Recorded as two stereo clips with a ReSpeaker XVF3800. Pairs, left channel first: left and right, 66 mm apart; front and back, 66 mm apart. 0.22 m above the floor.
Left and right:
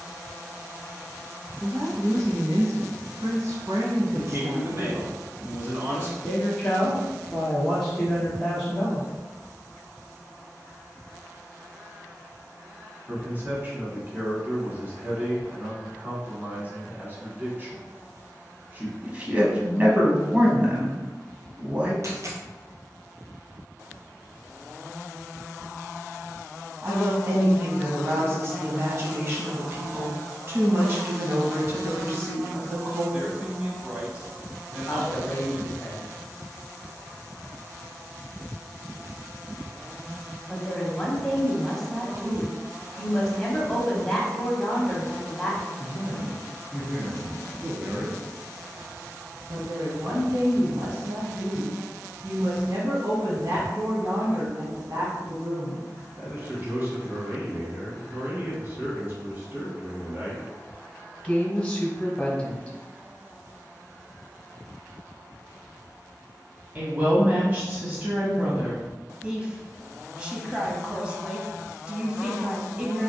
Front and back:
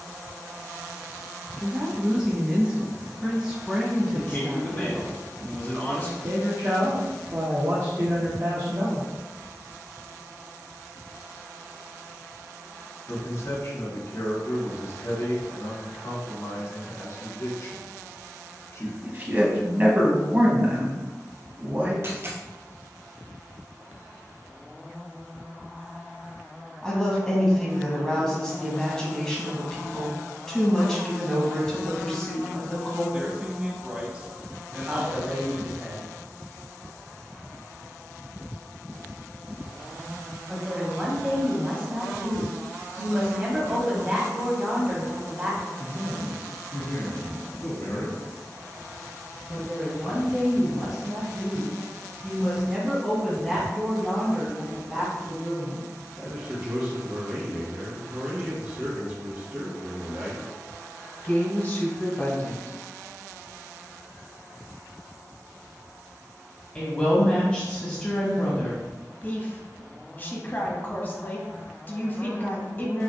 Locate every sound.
1.6 s a woman speaking: 105° right, 1.9 m
4.1 s a man speaking: 55° right, 2.0 m
6.2 s a man speaking: 175° left, 1.5 m
13.1 s a man speaking: 35° right, 1.9 m
19.0 s a man speaking: 140° right, 1.2 m
22.0 s a dropped coin: 130° right, 1.3 m
26.8 s a woman speaking: 75° right, 1.2 m
33.1 s a man speaking: 135° right, 1.0 m
34.7 s a man speaking: 130° left, 1.0 m
40.5 s a woman speaking: 170° left, 1.4 m
45.8 s a man speaking: 35° right, 1.4 m
49.5 s a woman speaking: 85° right, 1.5 m
56.2 s a man speaking: 125° right, 2 m
61.2 s a woman speaking: 30° left, 1.3 m
66.8 s a woman speaking: 60° right, 1.2 m
69.2 s a woman speaking: 30° right, 1.1 m